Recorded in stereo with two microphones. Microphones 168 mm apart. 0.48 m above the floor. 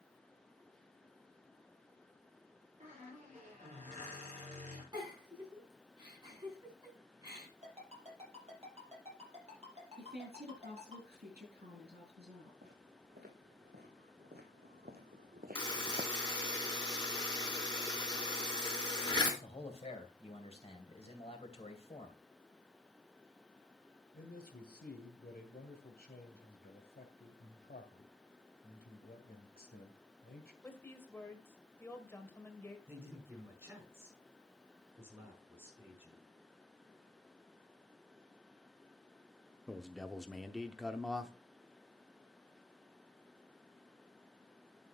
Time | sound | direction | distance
2.8 | a squeak | 45° right (ahead or behind) | 6 m
4.9 | a giggle | 25° right (ahead or behind) | 7.5 m
7.6 | a ringtone | 40° right (ahead or behind) | 6.5 m
10.0 | a woman speaking | 70° right (ahead or behind) | 7 m
12.6 | footsteps | 75° right (ahead or behind) | 3.5 m
15.6 | a buzzer | 25° left (ahead or behind) | 3.5 m
19.4 | a man speaking | 35° left (ahead or behind) | 2.5 m
24.1 | a man speaking | 65° left (ahead or behind) | 2.5 m
30.6 | a woman speaking | 15° left (ahead or behind) | 1.9 m
32.9 | a man speaking | 15° right (ahead or behind) | 5.5 m
39.7 | a man speaking | centre (ahead or behind) | 0.7 m